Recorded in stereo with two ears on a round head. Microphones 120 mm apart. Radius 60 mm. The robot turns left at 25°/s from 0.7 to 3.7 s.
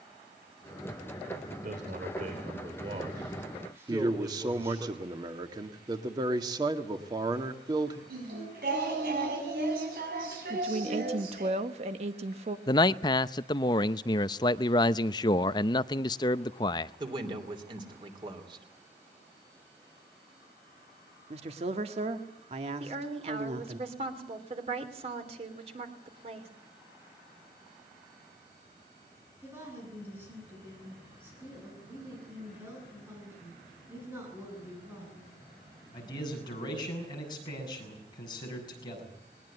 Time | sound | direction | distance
1.5 | a man speaking | 105° right | 3 m
3.9 | a man speaking | 30° right (ahead or behind) | 1.9 m
8.1 | singing | 80° right | 7 m
10.5 | a woman speaking | 50° right (ahead or behind) | 1.3 m
12.7 | a man speaking | 30° left (ahead or behind) | 0.6 m
17.0 | a woman speaking | 35° right (ahead or behind) | 3 m
21.3 | a man speaking | 50° right (ahead or behind) | 1.5 m
22.8 | a woman speaking | 50° right (ahead or behind) | 3 m
29.4 | a woman speaking | 15° right (ahead or behind) | 9.5 m
35.9 | a man speaking | 35° left (ahead or behind) | 7 m